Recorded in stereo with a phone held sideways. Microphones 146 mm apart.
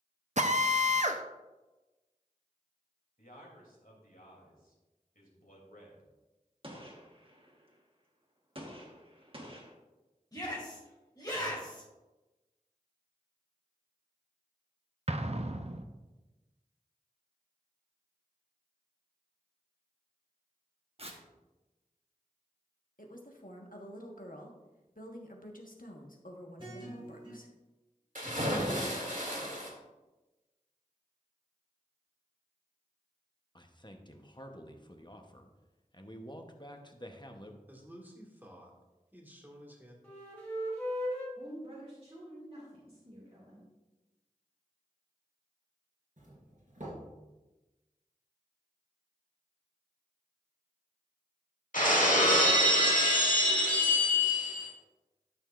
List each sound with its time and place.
0.4 s a drill: 55° right (ahead or behind), 0.6 m
3.2 s a man speaking: 75° left (ahead or behind), 3 m
6.6 s a gunshot: 40° right (ahead or behind), 1.3 m
10.3 s a shout: 25° left (ahead or behind), 3 m
15.1 s an explosion: 45° right (ahead or behind), 0.6 m
21.0 s tearing paper: 45° right (ahead or behind), 1.1 m
23.0 s a woman speaking: 75° left (ahead or behind), 1.4 m
26.6 s a guitar: 35° right (ahead or behind), 4.5 m
28.1 s a splash: 65° right (ahead or behind), 2 m
33.5 s a man speaking: 30° left (ahead or behind), 0.9 m
37.7 s a man speaking: 10° right (ahead or behind), 1.7 m
40.0 s a flute: 20° left (ahead or behind), 2.5 m
41.4 s a woman speaking: 40° right (ahead or behind), 2 m
46.2 s a doorbell: 60° right (ahead or behind), 3 m
51.7 s breaking glass: 70° left (ahead or behind), 1.9 m